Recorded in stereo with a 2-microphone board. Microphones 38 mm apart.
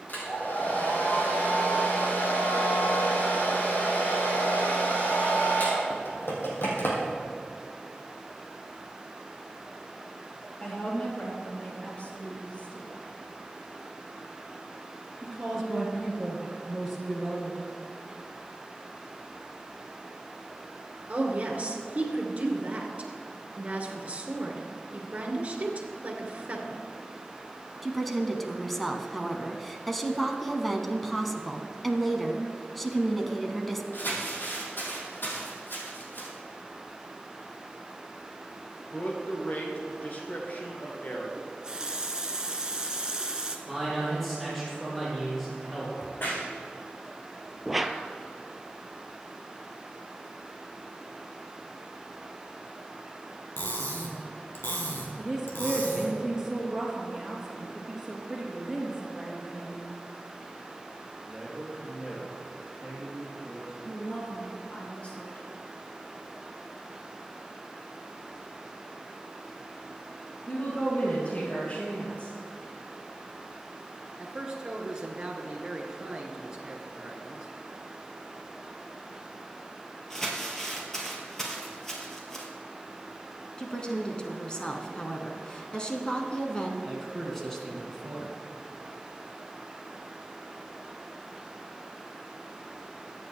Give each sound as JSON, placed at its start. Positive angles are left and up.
{"t": 0.1, "sound": "a hair dryer", "side_deg": 50, "distance_m": 4.0}
{"t": 5.9, "sound": "typing on a keyboard", "side_deg": 80, "distance_m": 3.5}
{"t": 10.6, "sound": "a woman speaking", "side_deg": 35, "distance_m": 4.0}
{"t": 15.2, "sound": "a woman speaking", "side_deg": 5, "distance_m": 2.5}
{"t": 21.1, "sound": "a woman speaking", "side_deg": -35, "distance_m": 2.5}
{"t": 27.8, "sound": "a woman speaking", "side_deg": 5, "distance_m": 1.2}
{"t": 33.9, "sound": "crumpling", "side_deg": 70, "distance_m": 4.5}
{"t": 38.9, "sound": "a man speaking", "side_deg": 45, "distance_m": 2.5}
{"t": 41.4, "sound": "a running tap", "side_deg": -20, "distance_m": 1.1}
{"t": 43.7, "sound": "a man speaking", "side_deg": 0, "distance_m": 5.0}
{"t": 46.0, "sound": "a crack", "side_deg": 60, "distance_m": 3.5}
{"t": 47.6, "sound": "a whoosh", "side_deg": -5, "distance_m": 0.9}
{"t": 53.6, "sound": "cutlery clinking", "side_deg": 70, "distance_m": 2.5}
{"t": 55.2, "sound": "a woman speaking", "side_deg": -10, "distance_m": 4.0}
{"t": 61.2, "sound": "a man speaking", "side_deg": -10, "distance_m": 4.0}
{"t": 63.9, "sound": "a woman speaking", "side_deg": 30, "distance_m": 1.9}
{"t": 70.5, "sound": "a woman speaking", "side_deg": 35, "distance_m": 3.5}
{"t": 74.2, "sound": "a man speaking", "side_deg": -20, "distance_m": 1.7}
{"t": 80.1, "sound": "crumpling", "side_deg": 10, "distance_m": 3.0}
{"t": 83.6, "sound": "a woman speaking", "side_deg": 25, "distance_m": 1.5}
{"t": 86.8, "sound": "a man speaking", "side_deg": 5, "distance_m": 1.9}